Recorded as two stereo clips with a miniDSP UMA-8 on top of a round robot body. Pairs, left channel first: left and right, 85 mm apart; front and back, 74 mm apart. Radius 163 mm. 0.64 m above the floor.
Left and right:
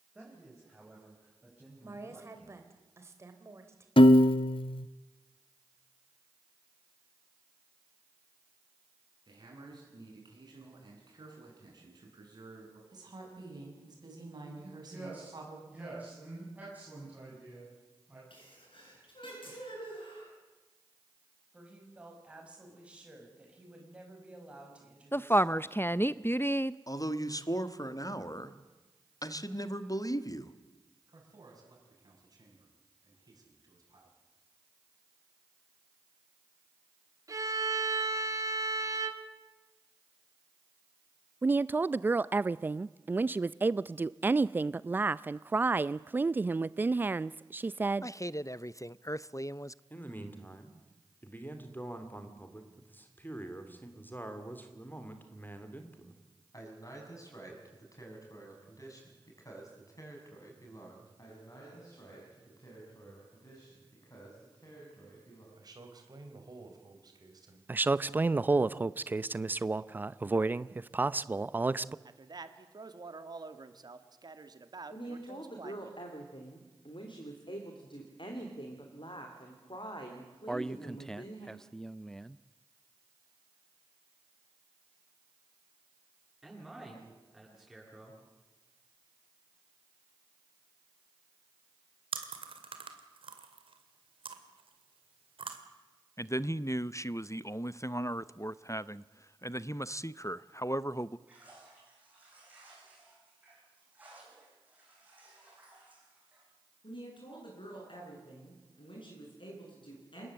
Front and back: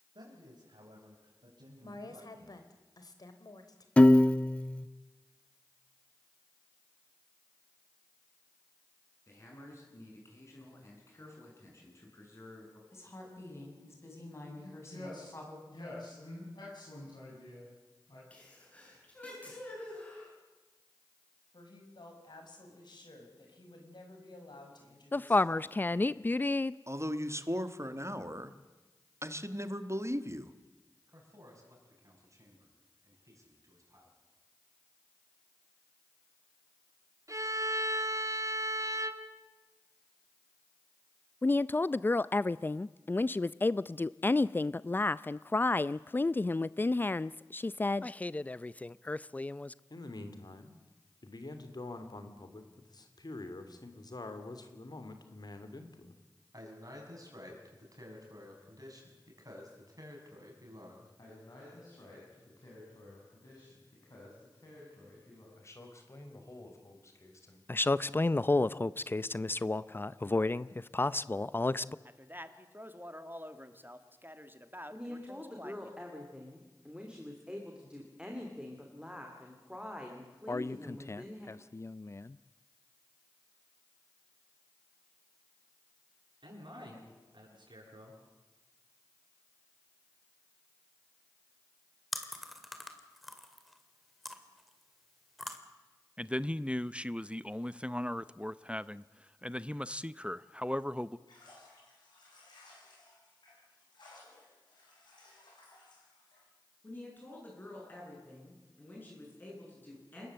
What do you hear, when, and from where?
0.1 s a man speaking: 175° right, 5 m
1.8 s a woman speaking: 30° right, 3 m
4.0 s a piano: 75° left, 0.6 m
9.3 s a man speaking: 50° right, 8 m
12.9 s a woman speaking: 50° right, 7.5 m
14.6 s a man speaking: 20° right, 8 m
18.3 s a sneeze: 70° left, 8.5 m
21.5 s a woman speaking: 15° right, 6 m
25.1 s a woman speaking: 45° left, 0.6 m
26.9 s a man speaking: 130° left, 1.5 m
31.1 s a man speaking: 135° right, 6 m
37.3 s a violin: 140° right, 2 m
41.4 s a woman speaking: 40° right, 0.6 m
48.0 s a man speaking: 60° left, 0.6 m
49.9 s a man speaking: 20° left, 3 m
56.5 s a man speaking: 140° left, 6.5 m
61.2 s a man speaking: 40° left, 7 m
65.6 s a man speaking: 50° right, 4.5 m
67.7 s a man speaking: 40° right, 0.8 m
72.0 s a man speaking: 120° right, 2 m
74.9 s a woman speaking: 105° left, 3 m
80.5 s a man speaking: 10° left, 0.6 m
86.4 s a man speaking: 175° right, 8.5 m
92.1 s chewing: 90° right, 2.5 m
96.2 s a man speaking: 115° left, 0.8 m
101.3 s a splash: 20° right, 8.5 m
106.8 s a woman speaking: 65° left, 9.5 m